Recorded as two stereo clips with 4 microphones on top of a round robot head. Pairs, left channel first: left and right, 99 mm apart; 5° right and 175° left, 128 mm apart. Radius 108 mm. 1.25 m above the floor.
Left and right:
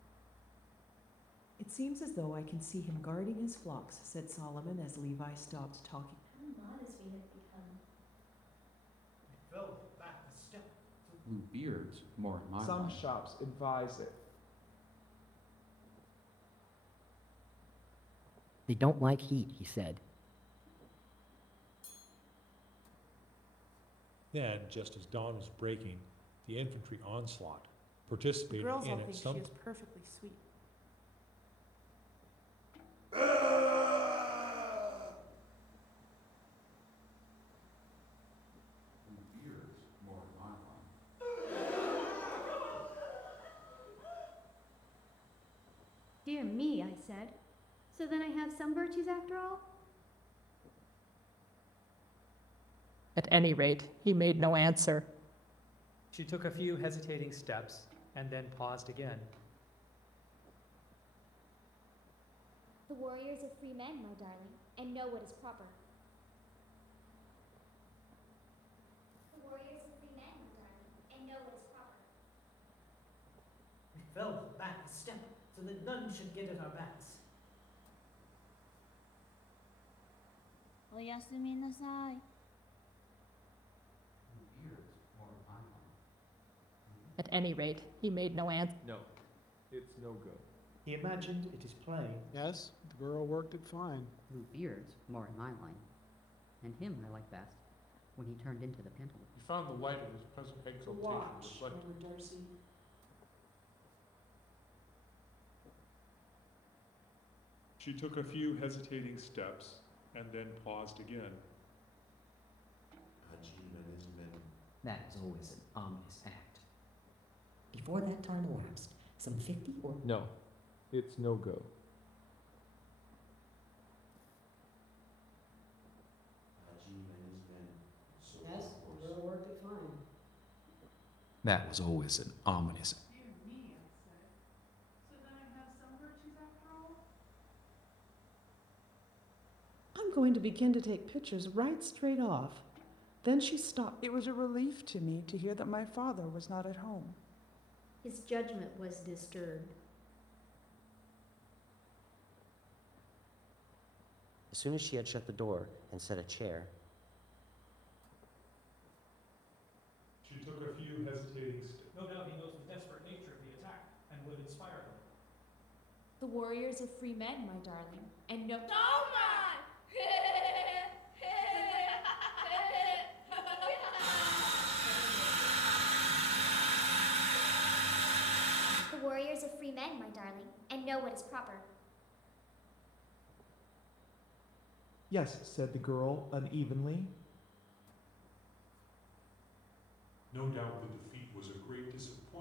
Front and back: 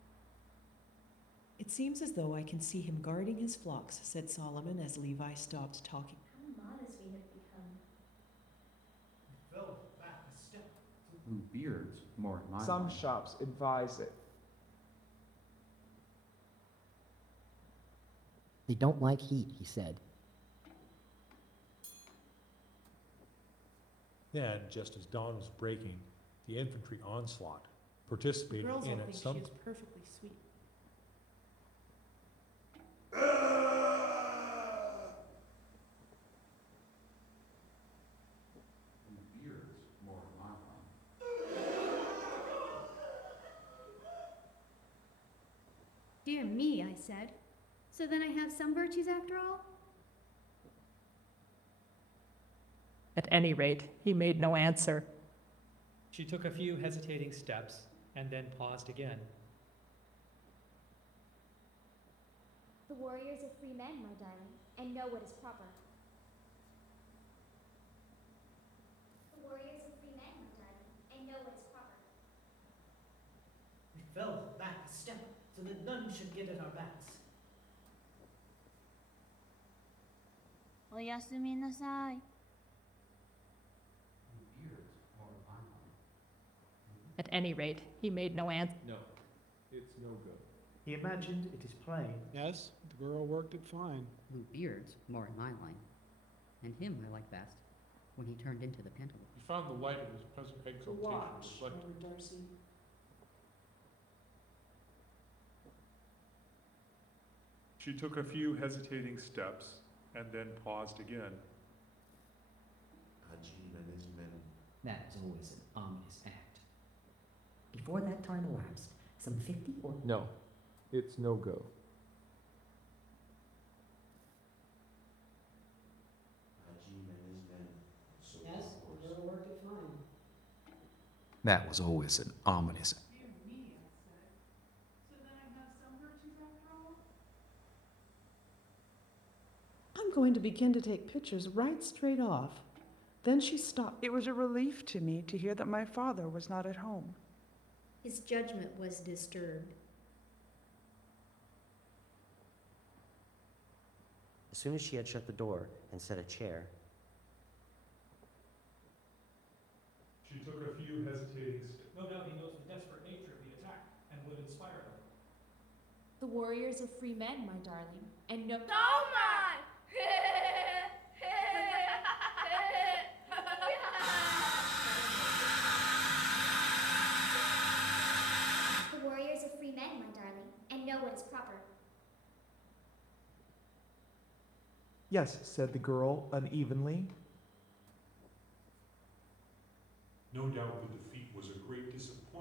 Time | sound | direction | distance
1.6 | a woman speaking | 20° left | 0.9 m
6.2 | a woman speaking | 100° right | 5.5 m
9.3 | a man speaking | 165° right | 6.5 m
11.2 | a man speaking | 110° right | 1.5 m
12.6 | a woman speaking | 60° left | 0.9 m
18.7 | a man speaking | 155° right | 0.5 m
21.8 | a chime | 125° left | 6 m
24.3 | a man speaking | 65° right | 0.7 m
28.5 | a woman speaking | 155° right | 1.7 m
33.1 | a shout | 115° right | 4.5 m
39.0 | a man speaking | 70° right | 10 m
41.2 | a gasp | 165° left | 3 m
46.3 | a woman speaking | 5° right | 0.8 m
53.2 | a woman speaking | 125° right | 0.5 m
56.1 | a man speaking | 145° left | 1.4 m
62.9 | a woman speaking | 120° right | 1.1 m
69.3 | a woman speaking | 80° right | 6.5 m
73.9 | a man speaking | 155° left | 5.5 m
80.9 | a woman speaking | 80° left | 0.5 m
84.2 | a man speaking | 140° left | 7.5 m
87.2 | a woman speaking | 100° right | 0.6 m
88.8 | a man speaking | 160° right | 1.5 m
90.9 | a man speaking | 85° right | 1.8 m
92.3 | a man speaking | 140° left | 0.8 m
94.3 | a man speaking | 5° right | 0.8 m
99.3 | a man speaking | 135° left | 2 m
100.8 | a woman speaking | 65° right | 3 m
107.8 | a man speaking | 100° left | 1.7 m
113.2 | a man speaking | 120° left | 4.5 m
114.8 | a man speaking | 150° left | 1.3 m
117.7 | a man speaking | 105° right | 1.8 m
120.0 | a man speaking | 115° left | 0.6 m
126.6 | a man speaking | 105° right | 5 m
128.4 | a man speaking | 145° right | 5.5 m
131.4 | a man speaking | 55° left | 0.7 m
133.1 | a woman speaking | 170° left | 6.5 m
139.9 | a woman speaking | 55° right | 0.6 m
144.0 | a woman speaking | 75° left | 0.7 m
148.0 | a woman speaking | 5° left | 1.4 m
154.5 | a man speaking | 125° right | 0.8 m
160.2 | a man speaking | 115° right | 5 m
161.9 | a man speaking | 155° left | 6.5 m
166.2 | a woman speaking | 120° left | 2 m
168.7 | laughter | 95° left | 1.7 m
174.0 | crushing | 95° right | 2 m
178.9 | a woman speaking | straight behind | 3.5 m
185.1 | a man speaking | 65° left | 0.8 m
190.3 | a man speaking | 130° left | 6.5 m